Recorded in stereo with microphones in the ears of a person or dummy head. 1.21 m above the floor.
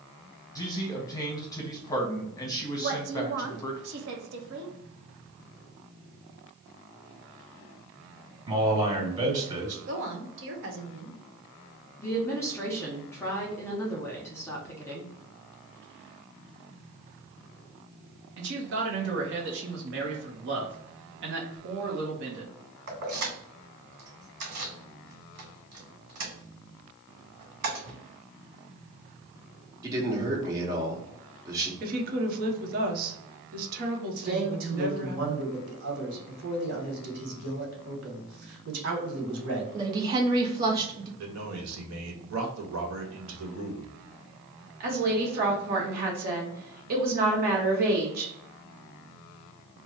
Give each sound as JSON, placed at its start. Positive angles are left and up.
{"t": 0.6, "sound": "a man speaking", "side_deg": 20, "distance_m": 0.8}
{"t": 2.8, "sound": "a woman speaking", "side_deg": -65, "distance_m": 1.0}
{"t": 8.5, "sound": "a man speaking", "side_deg": -25, "distance_m": 1.8}
{"t": 9.9, "sound": "a woman speaking", "side_deg": -65, "distance_m": 1.2}
{"t": 12.0, "sound": "a woman speaking", "side_deg": 10, "distance_m": 1.1}
{"t": 18.4, "sound": "a man speaking", "side_deg": -60, "distance_m": 0.9}
{"t": 22.9, "sound": "keys jangling", "side_deg": -60, "distance_m": 1.8}
{"t": 29.8, "sound": "a man speaking", "side_deg": -20, "distance_m": 1.4}
{"t": 31.8, "sound": "a woman speaking", "side_deg": -50, "distance_m": 1.0}
{"t": 34.2, "sound": "a man speaking", "side_deg": -65, "distance_m": 1.6}
{"t": 39.7, "sound": "a woman speaking", "side_deg": -25, "distance_m": 1.0}
{"t": 41.2, "sound": "a man speaking", "side_deg": -80, "distance_m": 1.2}
{"t": 44.8, "sound": "a woman speaking", "side_deg": -50, "distance_m": 1.3}